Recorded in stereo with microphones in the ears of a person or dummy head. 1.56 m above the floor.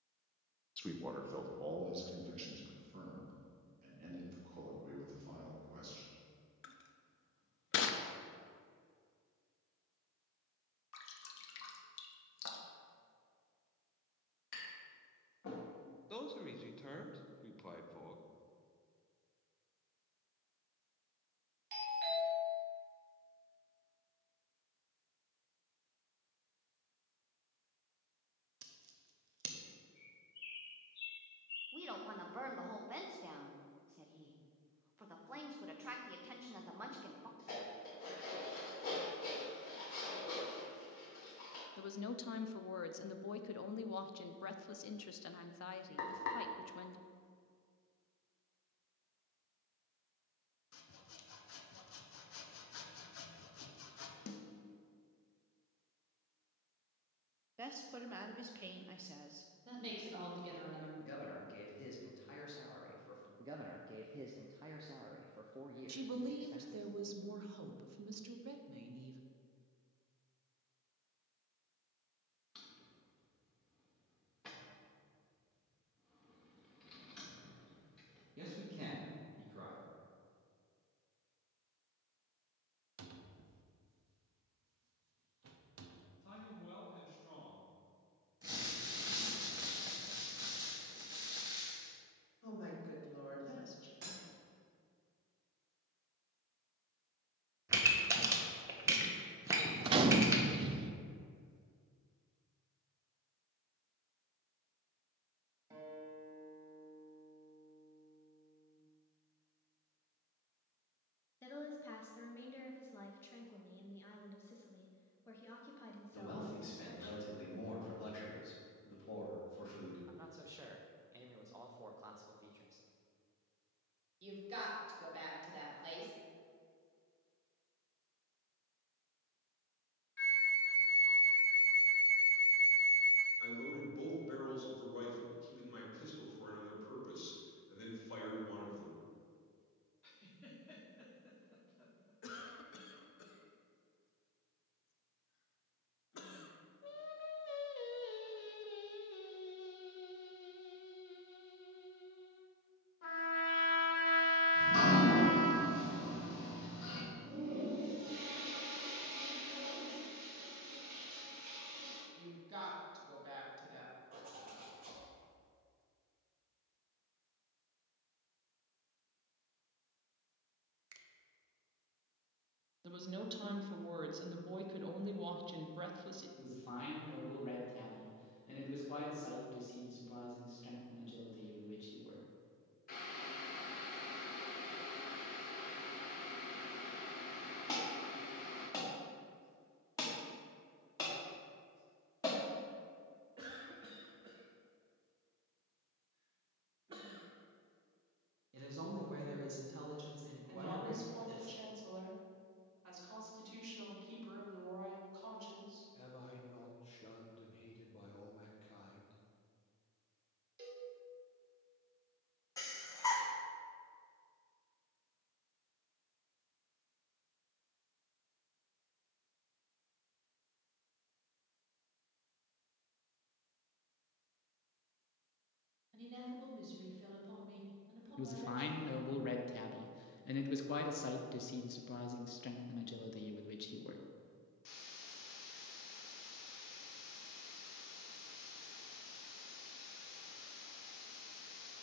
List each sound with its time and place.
0.8 s a man speaking: 10° left (ahead or behind), 0.6 m; by 6.1 s 50° right (ahead or behind), 3.5 m
6.6 s crushing: 60° left (ahead or behind), 0.5 m
10.9 s dripping: 70° left (ahead or behind), 1.0 m
14.5 s tapping: 60° left (ahead or behind), 2 m
16.1 s a man speaking: 10° left (ahead or behind), 0.8 m
21.7 s a doorbell: 50° right (ahead or behind), 3 m
28.6 s scissors: 75° right (ahead or behind), 0.8 m
29.9 s a bird: 60° left (ahead or behind), 2 m
31.7 s a woman speaking: 15° right (ahead or behind), 0.9 m
37.4 s dishes clattering: 40° left (ahead or behind), 3 m
41.8 s a woman speaking: 75° left (ahead or behind), 0.5 m
46.0 s frying: 55° left (ahead or behind), 1.0 m
50.7 s sawing: 75° left (ahead or behind), 0.8 m
54.3 s a snare drum: 50° left (ahead or behind), 0.5 m
57.6 s a woman speaking: 10° right (ahead or behind), 0.7 m
59.6 s a woman speaking: 25° right (ahead or behind), 2.5 m
61.0 s a man speaking: 70° left (ahead or behind), 1.4 m
63.4 s a man speaking: 20° right (ahead or behind), 0.5 m
65.9 s a woman speaking: 85° right, 0.7 m
72.5 s a drawer: 5° right (ahead or behind), 1.2 m
78.4 s a man speaking: 45° right (ahead or behind), 1.7 m
83.0 s a cupboard door: 80° right, 0.6 m
86.2 s a man speaking: 60° left (ahead or behind), 2.5 m
88.4 s crumpling: 25° right (ahead or behind), 0.9 m
92.4 s a woman speaking: 85° left, 2.5 m
94.0 s breaking glass: 60° right (ahead or behind), 1.8 m
97.7 s a pop: 10° right (ahead or behind), 0.9 m
99.8 s a gunshot: 25° right (ahead or behind), 0.5 m
105.7 s a guitar: 20° right (ahead or behind), 2 m
111.4 s a woman speaking: 20° left (ahead or behind), 0.9 m
116.1 s a man speaking: 65° left (ahead or behind), 3 m
120.1 s a man speaking: 20° right (ahead or behind), 0.8 m
124.2 s a woman speaking: 30° right (ahead or behind), 2 m
130.2 s a flute: 10° left (ahead or behind), 1.2 m
133.4 s a man speaking: 85° left, 2.5 m
140.0 s a giggle: centre (ahead or behind), 1.4 m
142.2 s a cough: 65° left (ahead or behind), 0.9 m
146.8 s singing: 55° left (ahead or behind), 0.5 m
153.0 s a trumpet: 60° left (ahead or behind), 2 m
154.6 s dripping: 60° left (ahead or behind), 3 m
157.1 s a toilet flushing: 45° right (ahead or behind), 3 m
162.2 s a woman speaking: 25° right (ahead or behind), 2.5 m
164.1 s a zipper: 45° right (ahead or behind), 1.0 m
170.9 s a finger snap: 85° right, 0.7 m
172.8 s a woman speaking: 20° right (ahead or behind), 0.8 m
176.4 s a man speaking: 30° left (ahead or behind), 2 m
182.9 s boiling: 40° left (ahead or behind), 0.9 m
187.7 s an alarm: 15° left (ahead or behind), 1.5 m
193.4 s a cough: 30° right (ahead or behind), 0.9 m
198.5 s a woman speaking: 70° right (ahead or behind), 1.2 m
200.5 s a woman speaking: 85° right, 3 m
205.9 s a man speaking: 30° left (ahead or behind), 1.0 m
210.6 s a cowbell: 25° right (ahead or behind), 2 m
212.6 s breathing: 15° left (ahead or behind), 0.7 m
225.9 s a woman speaking: 35° right (ahead or behind), 3 m
228.2 s a man speaking: 60° left (ahead or behind), 0.6 m
234.7 s a hiss: 55° left (ahead or behind), 1.1 m